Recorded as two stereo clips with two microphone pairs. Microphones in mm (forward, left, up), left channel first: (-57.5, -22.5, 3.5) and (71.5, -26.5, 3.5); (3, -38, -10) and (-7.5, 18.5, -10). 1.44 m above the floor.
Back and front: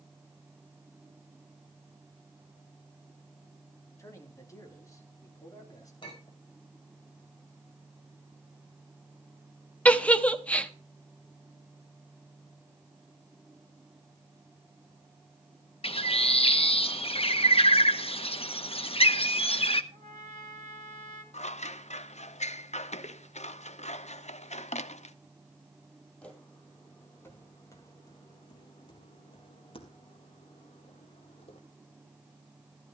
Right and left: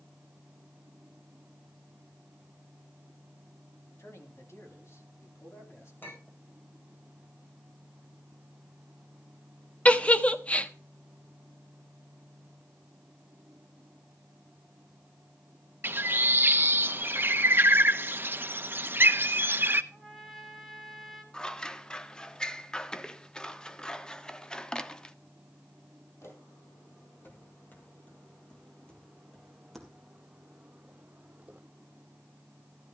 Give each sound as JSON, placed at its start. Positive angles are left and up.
{"t": 4.0, "sound": "a man speaking", "azimuth_deg": -115, "distance_m": 3.0}
{"t": 6.0, "sound": "a clink", "azimuth_deg": -130, "distance_m": 4.5}
{"t": 9.8, "sound": "a giggle", "azimuth_deg": -115, "distance_m": 0.9}
{"t": 15.8, "sound": "a bird", "azimuth_deg": 145, "distance_m": 0.8}
{"t": 19.9, "sound": "a trumpet", "azimuth_deg": 5, "distance_m": 3.0}
{"t": 21.3, "sound": "scissors", "azimuth_deg": -155, "distance_m": 0.6}
{"t": 26.2, "sound": "footsteps", "azimuth_deg": -105, "distance_m": 2.5}